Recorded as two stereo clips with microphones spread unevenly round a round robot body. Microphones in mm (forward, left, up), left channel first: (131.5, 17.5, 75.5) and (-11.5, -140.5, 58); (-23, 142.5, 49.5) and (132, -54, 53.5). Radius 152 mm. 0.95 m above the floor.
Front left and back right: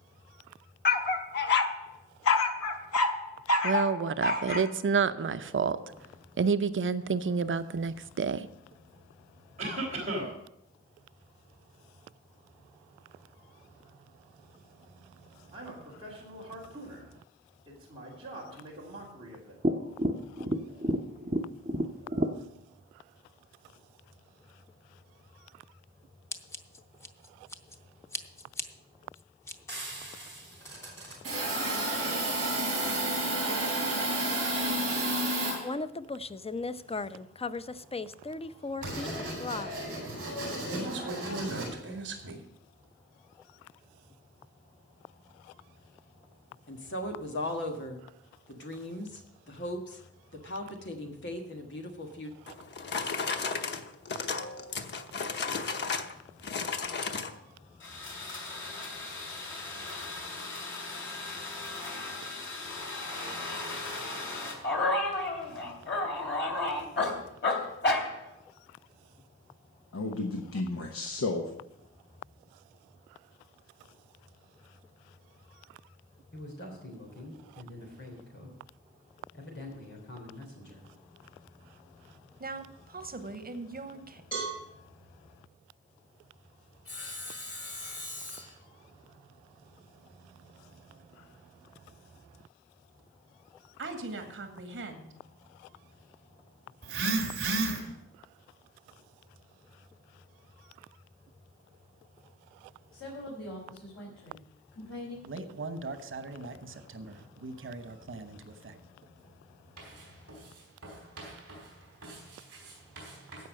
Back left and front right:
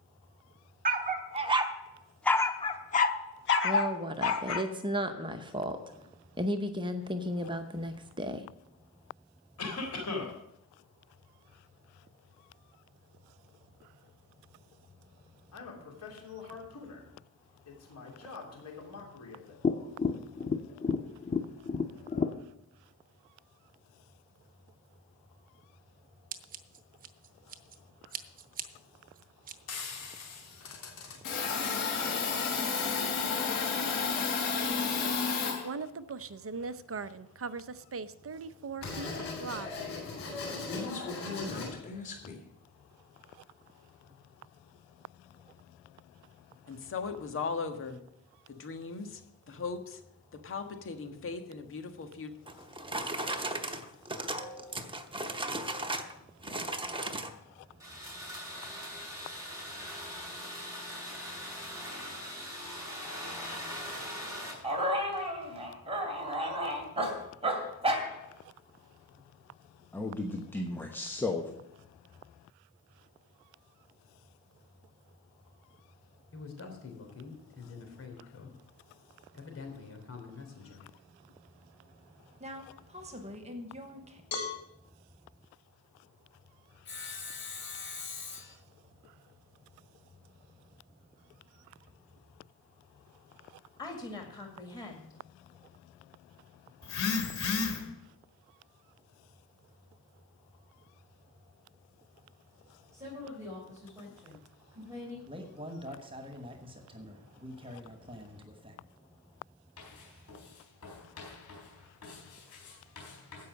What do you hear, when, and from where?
0.8 s a dog barking: 5° left, 1.1 m; by 4.6 s 110° left, 1.4 m
3.6 s a woman speaking: 125° right, 0.7 m
9.6 s a cough: 165° left, 3.5 m
15.5 s a man speaking: 160° left, 3 m
19.6 s tapping: 175° left, 0.5 m
26.3 s scissors: 20° right, 0.6 m
29.7 s frying: 130° left, 3.5 m
31.2 s a hiss: 160° left, 8 m
35.6 s a woman speaking: 20° right, 0.7 m
38.8 s writing: 170° left, 8 m
40.7 s a man speaking: 170° right, 2 m
46.7 s a woman speaking: 95° left, 1.5 m
52.5 s a drawer: 20° left, 0.9 m
57.8 s sawing: 25° left, 7 m
64.6 s a dog barking: 15° left, 3 m
69.9 s a man speaking: 45° left, 1.2 m
76.3 s a man speaking: 100° left, 3.5 m
82.4 s a woman speaking: 110° right, 1.1 m
84.3 s a cowbell: 135° left, 4.5 m
86.8 s sawing: 85° left, 3.5 m
93.8 s a woman speaking: 155° right, 2 m
96.8 s a phone buzzing: 175° left, 1.7 m
102.9 s a woman speaking: 25° left, 4 m
105.3 s a man speaking: 120° right, 1.1 m
109.8 s writing: 170° left, 4 m